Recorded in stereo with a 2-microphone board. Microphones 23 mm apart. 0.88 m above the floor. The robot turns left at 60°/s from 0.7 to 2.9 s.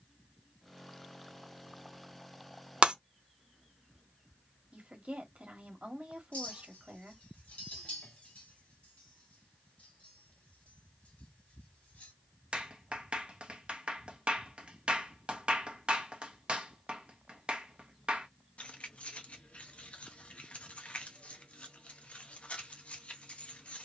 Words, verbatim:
You forget that I am only a forester, Clara.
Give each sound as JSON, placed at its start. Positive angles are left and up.
{"t": 2.8, "sound": "breaking glass", "side_deg": -45, "distance_m": 0.6}
{"t": 4.7, "sound": "a woman speaking", "side_deg": -75, "distance_m": 1.4}
{"t": 6.3, "sound": "a clink", "side_deg": 90, "distance_m": 1.6}
{"t": 12.5, "sound": "a clap", "side_deg": -50, "distance_m": 1.0}
{"t": 18.6, "sound": "keys jangling", "side_deg": 65, "distance_m": 0.8}